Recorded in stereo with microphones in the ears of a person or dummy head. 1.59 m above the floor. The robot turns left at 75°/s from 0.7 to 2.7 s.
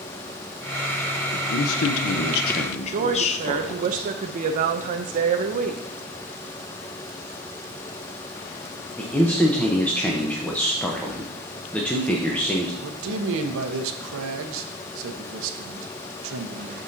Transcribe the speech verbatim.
Instantaneous change. George apparently wished there could be a Valentine's Day every week. The instantaneous change was startling. The two figures seemed... What do you mean by this, Craggs? Said the Viscount, trembling.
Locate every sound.
1.3 s a man speaking: 135° left, 0.9 m; by 3.9 s 35° left, 0.9 m
2.9 s a woman speaking: 45° right (ahead or behind), 0.8 m
9.0 s a man speaking: 5° left (ahead or behind), 1.0 m
12.8 s a man speaking: 80° right, 1.2 m